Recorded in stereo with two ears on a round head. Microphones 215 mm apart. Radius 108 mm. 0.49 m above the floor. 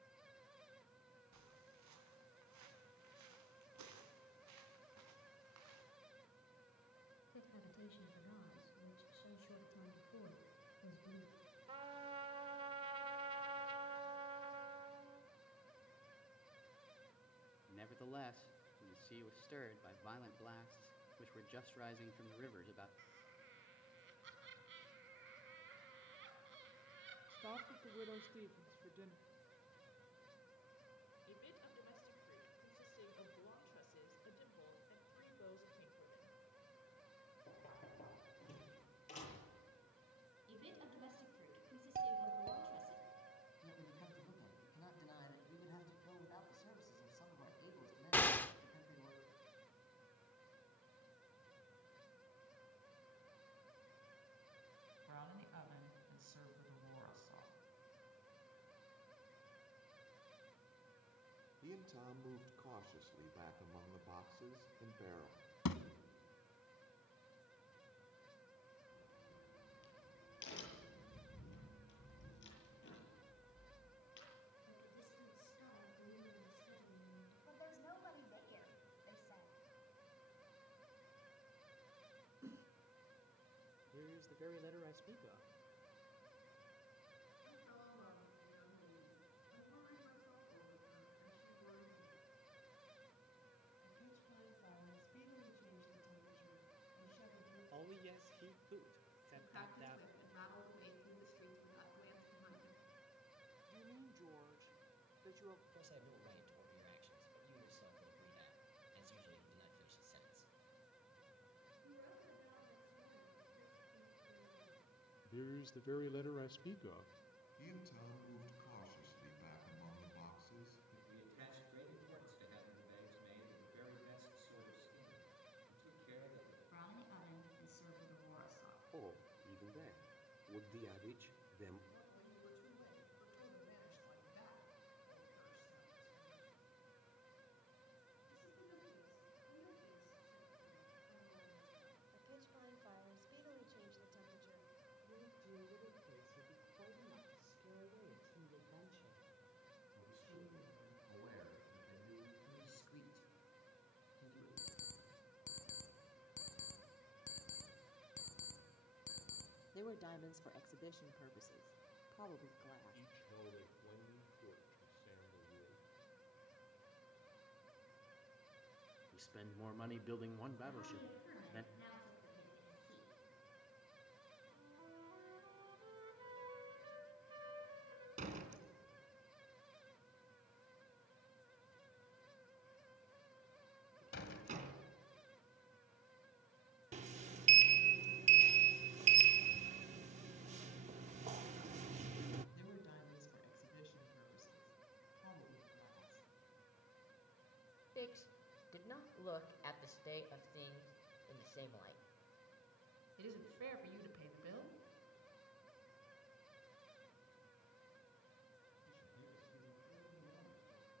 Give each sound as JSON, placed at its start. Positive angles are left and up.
{"t": 1.3, "sound": "footsteps", "side_deg": -80, "distance_m": 6.5}
{"t": 7.3, "sound": "a woman speaking", "side_deg": 60, "distance_m": 1.9}
{"t": 11.7, "sound": "a trumpet", "side_deg": -25, "distance_m": 2.0}
{"t": 17.7, "sound": "a man speaking", "side_deg": 5, "distance_m": 0.7}
{"t": 23.0, "sound": "laughter", "side_deg": -50, "distance_m": 5.0}
{"t": 27.3, "sound": "a woman speaking", "side_deg": -10, "distance_m": 0.8}
{"t": 31.3, "sound": "a woman speaking", "side_deg": 50, "distance_m": 1.5}
{"t": 37.5, "sound": "knocking", "side_deg": 30, "distance_m": 9.5}
{"t": 40.5, "sound": "a woman speaking", "side_deg": -25, "distance_m": 5.0}
{"t": 42.0, "sound": "a doorbell", "side_deg": -35, "distance_m": 1.5}
{"t": 43.6, "sound": "a man speaking", "side_deg": 15, "distance_m": 4.0}
{"t": 48.1, "sound": "an explosion", "side_deg": 10, "distance_m": 0.7}
{"t": 55.1, "sound": "a woman speaking", "side_deg": -70, "distance_m": 2.5}
{"t": 61.6, "sound": "a man speaking", "side_deg": -20, "distance_m": 1.2}
{"t": 65.7, "sound": "a thud", "side_deg": 80, "distance_m": 1.1}
{"t": 68.9, "sound": "a crack", "side_deg": 50, "distance_m": 9.0}
{"t": 74.7, "sound": "a woman speaking", "side_deg": 80, "distance_m": 7.0}
{"t": 77.5, "sound": "a woman speaking", "side_deg": 15, "distance_m": 3.0}
{"t": 82.4, "sound": "a whoosh", "side_deg": -10, "distance_m": 0.9}
{"t": 83.9, "sound": "a man speaking", "side_deg": -10, "distance_m": 0.9}
{"t": 87.5, "sound": "a woman speaking", "side_deg": 70, "distance_m": 8.0}
{"t": 93.8, "sound": "a woman speaking", "side_deg": 30, "distance_m": 3.5}
{"t": 97.7, "sound": "a man speaking", "side_deg": -30, "distance_m": 0.8}
{"t": 99.3, "sound": "a woman speaking", "side_deg": 55, "distance_m": 6.0}
{"t": 103.7, "sound": "a woman speaking", "side_deg": -15, "distance_m": 0.9}
{"t": 105.7, "sound": "a man speaking", "side_deg": -25, "distance_m": 2.0}
{"t": 111.8, "sound": "a woman speaking", "side_deg": -40, "distance_m": 8.0}
{"t": 115.2, "sound": "a man speaking", "side_deg": 20, "distance_m": 0.7}
{"t": 117.6, "sound": "a man speaking", "side_deg": 40, "distance_m": 4.5}
{"t": 121.1, "sound": "a man speaking", "side_deg": -80, "distance_m": 8.0}
{"t": 126.7, "sound": "a woman speaking", "side_deg": 45, "distance_m": 4.5}
{"t": 128.9, "sound": "a man speaking", "side_deg": -10, "distance_m": 1.2}
{"t": 131.9, "sound": "a woman speaking", "side_deg": 65, "distance_m": 3.0}
{"t": 138.3, "sound": "a woman speaking", "side_deg": 70, "distance_m": 6.5}
{"t": 142.1, "sound": "a woman speaking", "side_deg": -20, "distance_m": 2.0}
{"t": 145.0, "sound": "a woman speaking", "side_deg": -30, "distance_m": 1.7}
{"t": 149.9, "sound": "a man speaking", "side_deg": -55, "distance_m": 3.5}
{"t": 152.5, "sound": "a man speaking", "side_deg": 70, "distance_m": 5.5}
{"t": 154.6, "sound": "an alarm clock", "side_deg": 35, "distance_m": 3.0}
{"t": 159.7, "sound": "a woman speaking", "side_deg": 15, "distance_m": 0.7}
{"t": 162.9, "sound": "a man speaking", "side_deg": 40, "distance_m": 1.3}
{"t": 169.1, "sound": "a man speaking", "side_deg": 0, "distance_m": 1.0}
{"t": 170.6, "sound": "a woman speaking", "side_deg": 50, "distance_m": 7.5}
{"t": 174.5, "sound": "a flute", "side_deg": -20, "distance_m": 2.0}
{"t": 178.2, "sound": "a door slam", "side_deg": -30, "distance_m": 3.0}
{"t": 184.1, "sound": "a door slam", "side_deg": 45, "distance_m": 2.5}
{"t": 186.9, "sound": "a sliding door", "side_deg": -30, "distance_m": 0.6}
{"t": 192.6, "sound": "a woman speaking", "side_deg": 50, "distance_m": 3.0}
{"t": 197.9, "sound": "a man speaking", "side_deg": 15, "distance_m": 1.5}
{"t": 203.2, "sound": "a woman speaking", "side_deg": -65, "distance_m": 1.9}
{"t": 208.9, "sound": "a man speaking", "side_deg": 50, "distance_m": 5.0}